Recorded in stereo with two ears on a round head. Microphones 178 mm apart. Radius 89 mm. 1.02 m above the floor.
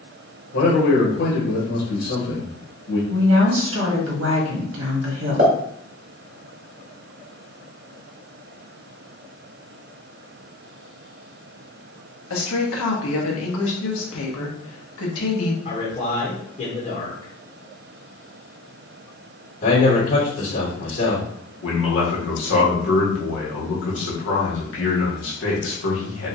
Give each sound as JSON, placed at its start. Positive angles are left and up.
{"t": 0.5, "sound": "a man speaking", "side_deg": 60, "distance_m": 1.5}
{"t": 3.1, "sound": "a woman speaking", "side_deg": -75, "distance_m": 1.5}
{"t": 5.4, "sound": "a pop", "side_deg": -50, "distance_m": 2.0}
{"t": 12.3, "sound": "a woman speaking", "side_deg": 80, "distance_m": 1.3}
{"t": 15.7, "sound": "a man speaking", "side_deg": 35, "distance_m": 1.1}
{"t": 19.6, "sound": "a man speaking", "side_deg": 45, "distance_m": 2.5}
{"t": 21.6, "sound": "a man speaking", "side_deg": 75, "distance_m": 1.6}